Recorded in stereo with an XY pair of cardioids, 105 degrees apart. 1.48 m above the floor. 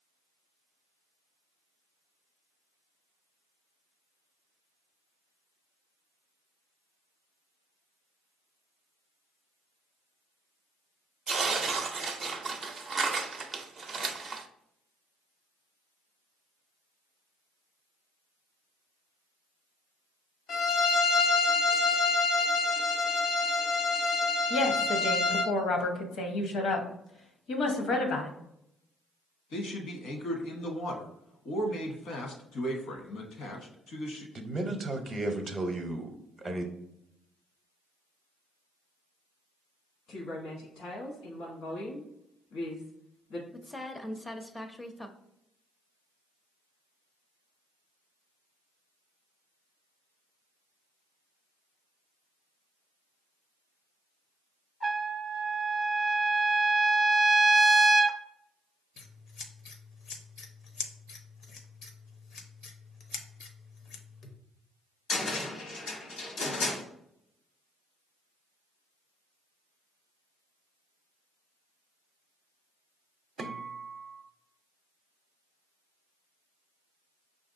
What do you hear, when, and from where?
11.3 s tearing paper: 40° right, 0.5 m
20.5 s a violin: 50° left, 0.9 m
24.5 s a woman speaking: 65° left, 0.9 m
29.5 s a man speaking: 60° left, 1.0 m
34.4 s a man speaking: 35° right, 0.7 m
40.1 s a woman speaking: 65° left, 1.2 m
43.5 s a woman speaking: 20° left, 0.6 m
54.8 s a trumpet: 20° right, 0.6 m
59.0 s scissors: 60° left, 0.8 m
65.1 s a cupboard door: 70° left, 1.1 m
73.4 s a guitar: 35° right, 0.6 m